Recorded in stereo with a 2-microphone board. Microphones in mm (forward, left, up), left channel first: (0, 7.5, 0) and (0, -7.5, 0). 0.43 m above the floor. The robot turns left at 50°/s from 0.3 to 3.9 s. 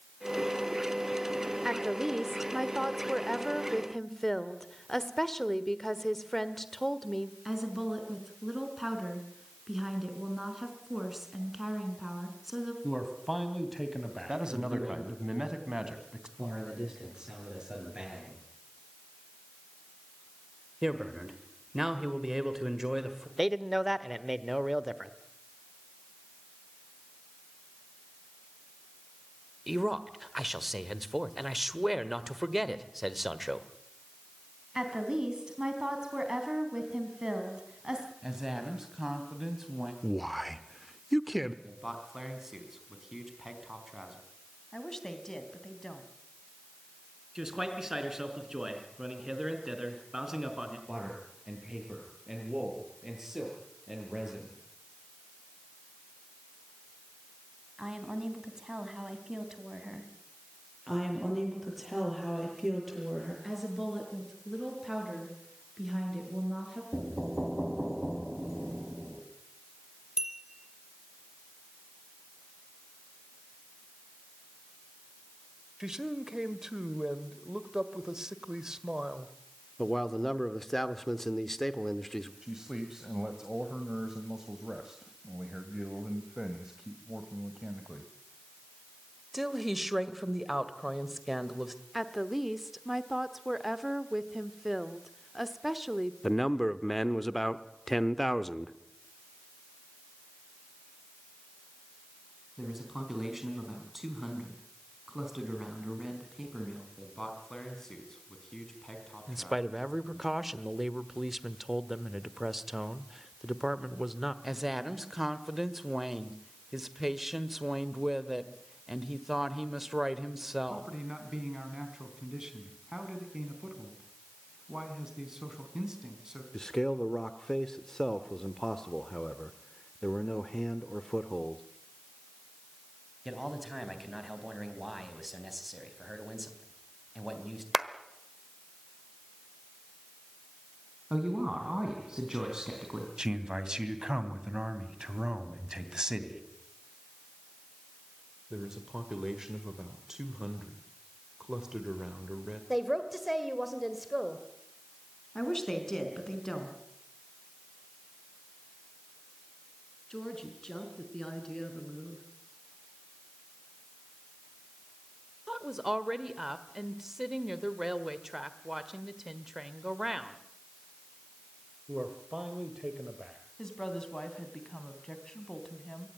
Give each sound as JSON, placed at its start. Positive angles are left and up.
{"t": 1.6, "sound": "a woman speaking", "azimuth_deg": -85, "distance_m": 1.5}
{"t": 7.5, "sound": "a woman speaking", "side_deg": -25, "distance_m": 4.0}
{"t": 12.8, "sound": "a man speaking", "side_deg": -10, "distance_m": 2.5}
{"t": 14.3, "sound": "a man speaking", "side_deg": -75, "distance_m": 3.0}
{"t": 16.4, "sound": "a man speaking", "side_deg": -65, "distance_m": 9.5}
{"t": 20.8, "sound": "a man speaking", "side_deg": -40, "distance_m": 1.7}
{"t": 23.4, "sound": "a man speaking", "side_deg": -25, "distance_m": 1.1}
{"t": 29.7, "sound": "a man speaking", "side_deg": -15, "distance_m": 1.4}
{"t": 34.8, "sound": "a woman speaking", "side_deg": -75, "distance_m": 3.5}
{"t": 38.2, "sound": "a woman speaking", "side_deg": -45, "distance_m": 2.5}
{"t": 40.0, "sound": "a man speaking", "side_deg": -15, "distance_m": 1.0}
{"t": 41.6, "sound": "a man speaking", "side_deg": -35, "distance_m": 4.5}
{"t": 44.7, "sound": "a woman speaking", "side_deg": 30, "distance_m": 3.0}
{"t": 47.4, "sound": "a man speaking", "side_deg": -50, "distance_m": 4.0}
{"t": 50.9, "sound": "a man speaking", "side_deg": -40, "distance_m": 8.0}
{"t": 57.8, "sound": "a woman speaking", "side_deg": -45, "distance_m": 3.5}
{"t": 60.9, "sound": "a woman speaking", "side_deg": -15, "distance_m": 8.5}
{"t": 63.4, "sound": "a woman speaking", "side_deg": -20, "distance_m": 8.5}
{"t": 66.9, "sound": "knocking", "side_deg": -20, "distance_m": 2.5}
{"t": 70.2, "sound": "a bell", "side_deg": -30, "distance_m": 4.5}
{"t": 75.8, "sound": "a man speaking", "side_deg": -50, "distance_m": 1.6}
{"t": 79.8, "sound": "a man speaking", "side_deg": 20, "distance_m": 1.0}
{"t": 82.4, "sound": "a man speaking", "side_deg": -45, "distance_m": 1.8}
{"t": 89.3, "sound": "a woman speaking", "side_deg": -10, "distance_m": 1.7}
{"t": 91.9, "sound": "a woman speaking", "side_deg": -20, "distance_m": 1.0}
{"t": 96.2, "sound": "a man speaking", "side_deg": 15, "distance_m": 0.7}
{"t": 102.6, "sound": "a man speaking", "side_deg": -15, "distance_m": 4.5}
{"t": 107.0, "sound": "a man speaking", "side_deg": 40, "distance_m": 4.5}
{"t": 109.3, "sound": "a man speaking", "side_deg": -25, "distance_m": 1.1}
{"t": 114.4, "sound": "a woman speaking", "side_deg": -20, "distance_m": 1.3}
{"t": 120.7, "sound": "a man speaking", "side_deg": -40, "distance_m": 4.5}
{"t": 126.5, "sound": "a man speaking", "side_deg": 35, "distance_m": 1.0}
{"t": 133.2, "sound": "a man speaking", "side_deg": 0, "distance_m": 3.5}
{"t": 137.7, "sound": "a clap", "side_deg": -25, "distance_m": 1.2}
{"t": 141.1, "sound": "a woman speaking", "side_deg": -45, "distance_m": 3.5}
{"t": 143.2, "sound": "a man speaking", "side_deg": -70, "distance_m": 2.5}
{"t": 148.5, "sound": "a man speaking", "side_deg": -50, "distance_m": 1.9}
{"t": 152.7, "sound": "a woman speaking", "side_deg": -20, "distance_m": 1.8}
{"t": 155.3, "sound": "a woman speaking", "side_deg": 30, "distance_m": 4.5}
{"t": 160.1, "sound": "a woman speaking", "side_deg": 55, "distance_m": 4.5}
{"t": 165.5, "sound": "a woman speaking", "side_deg": -35, "distance_m": 1.4}
{"t": 171.9, "sound": "a man speaking", "side_deg": -50, "distance_m": 1.8}
{"t": 173.6, "sound": "a woman speaking", "side_deg": 45, "distance_m": 3.0}